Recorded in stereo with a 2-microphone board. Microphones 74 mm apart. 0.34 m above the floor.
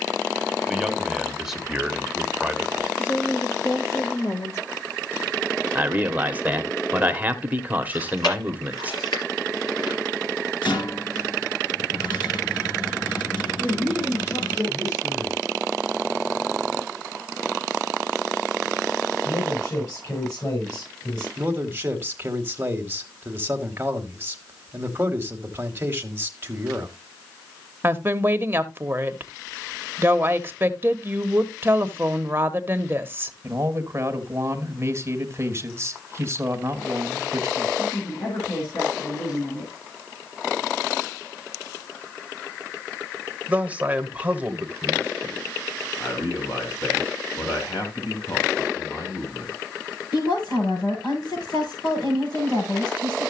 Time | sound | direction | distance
0.7 | a man speaking | 5° right (ahead or behind) | 1.3 m
3.0 | a woman speaking | 40° left (ahead or behind) | 1.4 m
5.8 | a man speaking | 20° right (ahead or behind) | 0.9 m
7.9 | chewing | 70° left (ahead or behind) | 3.5 m
10.6 | a rattle | 80° left | 2 m
13.6 | a man speaking | 40° left (ahead or behind) | 4.5 m
19.2 | a man speaking | 55° left (ahead or behind) | 7.5 m
21.4 | a man speaking | 30° right (ahead or behind) | 1.4 m
27.8 | a woman speaking | 30° right (ahead or behind) | 1.0 m
33.4 | a man speaking | 35° right (ahead or behind) | 1.4 m
37.8 | a woman speaking | 75° left (ahead or behind) | 4 m
43.5 | a man speaking | 20° right (ahead or behind) | 1.1 m
46.0 | a man speaking | 60° left (ahead or behind) | 2.5 m
50.1 | a woman speaking | 70° left (ahead or behind) | 6 m